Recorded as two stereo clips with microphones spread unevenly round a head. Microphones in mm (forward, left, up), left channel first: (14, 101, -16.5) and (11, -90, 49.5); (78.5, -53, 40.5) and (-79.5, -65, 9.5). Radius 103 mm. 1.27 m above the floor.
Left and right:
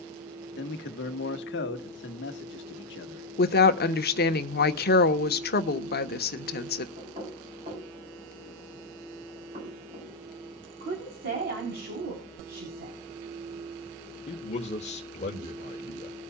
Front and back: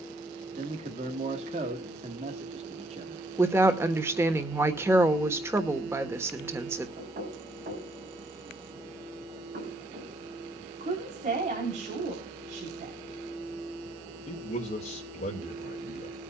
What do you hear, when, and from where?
0.6 s a man speaking: 125° left, 1.4 m
3.4 s a woman speaking: 110° left, 1.1 m
7.0 s knocking: 145° right, 5.5 m
10.8 s a woman speaking: 135° right, 3.5 m
14.3 s a man speaking: 55° left, 1.0 m